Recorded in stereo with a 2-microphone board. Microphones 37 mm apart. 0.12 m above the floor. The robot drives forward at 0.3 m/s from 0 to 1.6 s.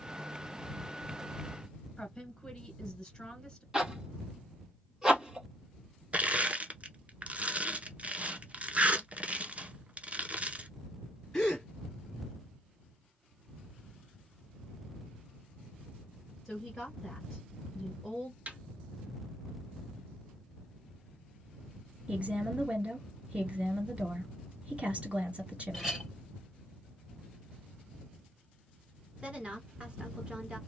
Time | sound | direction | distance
2.0 | a woman speaking | 10° left (ahead or behind) | 1.2 m
3.7 | a zipper | 15° right (ahead or behind) | 1.2 m
6.1 | crushing | 40° right (ahead or behind) | 0.6 m
11.3 | a gasp | 10° left (ahead or behind) | 2.5 m
16.4 | a woman speaking | centre (ahead or behind) | 1.6 m
18.5 | a snare drum | 40° right (ahead or behind) | 0.7 m
22.1 | a woman speaking | 35° right (ahead or behind) | 1.8 m
25.7 | a clink | centre (ahead or behind) | 2 m
29.2 | a woman speaking | 30° right (ahead or behind) | 1.2 m